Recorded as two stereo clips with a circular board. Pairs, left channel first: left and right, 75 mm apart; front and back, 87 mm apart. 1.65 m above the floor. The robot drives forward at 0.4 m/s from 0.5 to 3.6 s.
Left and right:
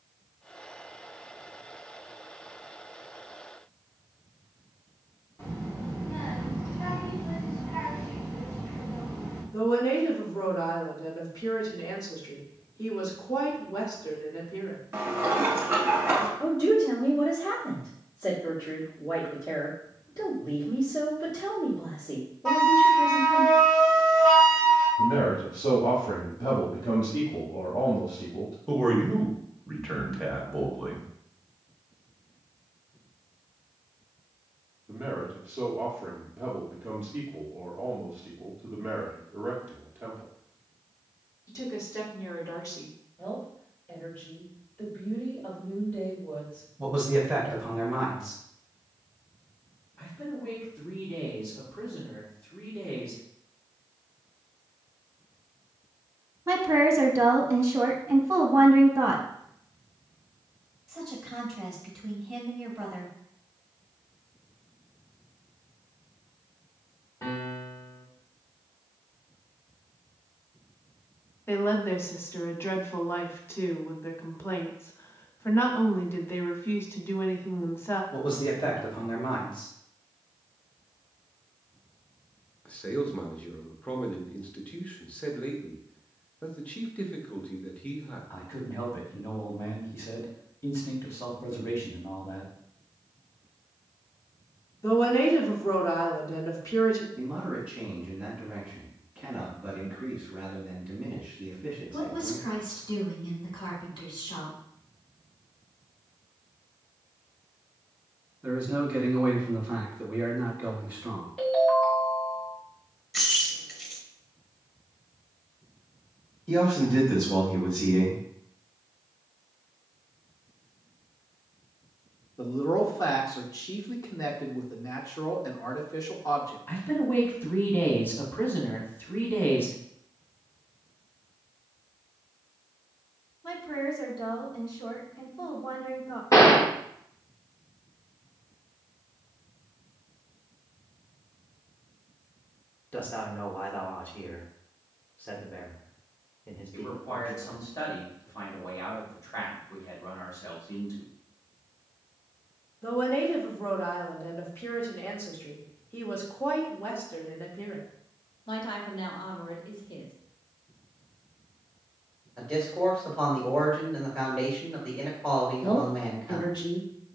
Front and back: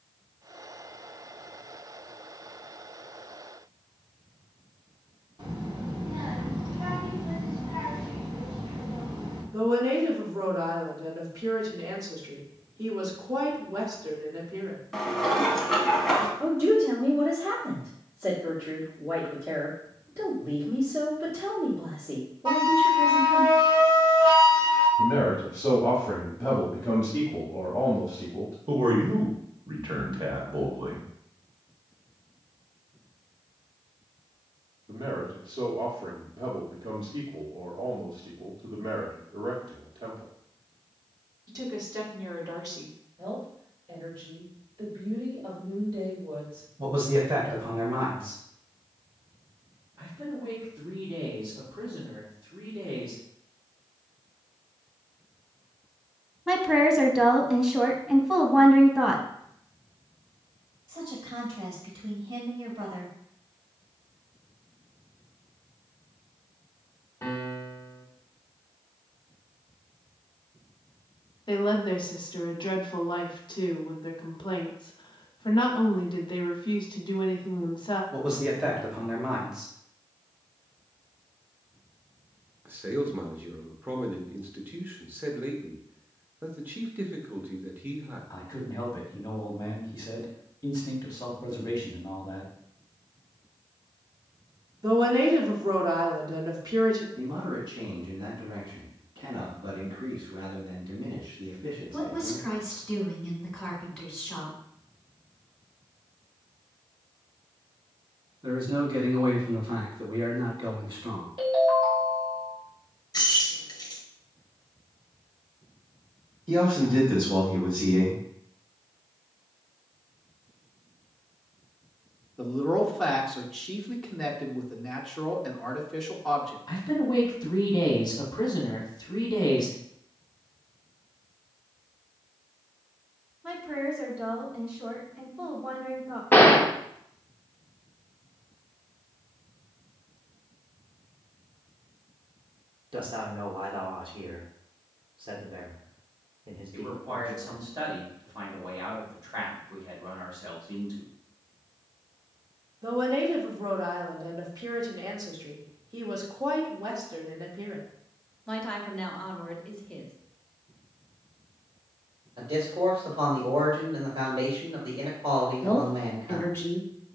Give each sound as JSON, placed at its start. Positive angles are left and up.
{"t": 5.4, "sound": "a child speaking", "azimuth_deg": 145, "distance_m": 1.3}
{"t": 9.5, "sound": "a woman speaking", "azimuth_deg": 130, "distance_m": 1.0}
{"t": 14.9, "sound": "dishes clattering", "azimuth_deg": -85, "distance_m": 0.6}
{"t": 16.4, "sound": "a woman speaking", "azimuth_deg": 125, "distance_m": 1.4}
{"t": 22.4, "sound": "a flute", "azimuth_deg": 175, "distance_m": 1.3}
{"t": 25.0, "sound": "a man speaking", "azimuth_deg": 80, "distance_m": 1.1}
{"t": 28.7, "sound": "a man speaking", "azimuth_deg": 175, "distance_m": 1.0}
{"t": 34.9, "sound": "a man speaking", "azimuth_deg": -155, "distance_m": 1.5}
{"t": 41.5, "sound": "a woman speaking", "azimuth_deg": 135, "distance_m": 1.4}
{"t": 43.2, "sound": "a woman speaking", "azimuth_deg": 155, "distance_m": 1.9}
{"t": 46.8, "sound": "a man speaking", "azimuth_deg": -175, "distance_m": 1.1}
{"t": 50.0, "sound": "a man speaking", "azimuth_deg": 140, "distance_m": 1.3}
{"t": 56.5, "sound": "a woman speaking", "azimuth_deg": -100, "distance_m": 0.6}
{"t": 60.9, "sound": "a woman speaking", "azimuth_deg": 180, "distance_m": 1.7}
{"t": 67.2, "sound": "a piano", "azimuth_deg": 50, "distance_m": 0.8}
{"t": 71.5, "sound": "a woman speaking", "azimuth_deg": 30, "distance_m": 0.6}
{"t": 78.1, "sound": "a man speaking", "azimuth_deg": 100, "distance_m": 0.8}
{"t": 82.7, "sound": "a man speaking", "azimuth_deg": 145, "distance_m": 0.6}
{"t": 88.3, "sound": "a man speaking", "azimuth_deg": 50, "distance_m": 0.8}
{"t": 94.8, "sound": "a woman speaking", "azimuth_deg": 135, "distance_m": 0.9}
{"t": 97.2, "sound": "a man speaking", "azimuth_deg": -160, "distance_m": 1.4}
{"t": 101.9, "sound": "a woman speaking", "azimuth_deg": 90, "distance_m": 2.0}
{"t": 108.4, "sound": "a man speaking", "azimuth_deg": -160, "distance_m": 1.2}
{"t": 111.4, "sound": "a ringtone", "azimuth_deg": 170, "distance_m": 1.4}
{"t": 113.1, "sound": "keys jangling", "azimuth_deg": 5, "distance_m": 0.7}
{"t": 116.5, "sound": "a man speaking", "azimuth_deg": 160, "distance_m": 1.4}
{"t": 122.4, "sound": "a man speaking", "azimuth_deg": 90, "distance_m": 0.7}
{"t": 126.7, "sound": "a man speaking", "azimuth_deg": 30, "distance_m": 0.7}
{"t": 133.4, "sound": "a woman speaking", "azimuth_deg": 105, "distance_m": 1.6}
{"t": 136.3, "sound": "a gunshot", "azimuth_deg": 60, "distance_m": 0.5}
{"t": 142.9, "sound": "a man speaking", "azimuth_deg": 160, "distance_m": 0.9}
{"t": 146.7, "sound": "a man speaking", "azimuth_deg": 135, "distance_m": 1.5}
{"t": 152.8, "sound": "a woman speaking", "azimuth_deg": 145, "distance_m": 0.9}
{"t": 158.5, "sound": "a woman speaking", "azimuth_deg": 80, "distance_m": 0.7}
{"t": 162.4, "sound": "a man speaking", "azimuth_deg": 170, "distance_m": 1.7}
{"t": 165.6, "sound": "a woman speaking", "azimuth_deg": 65, "distance_m": 1.1}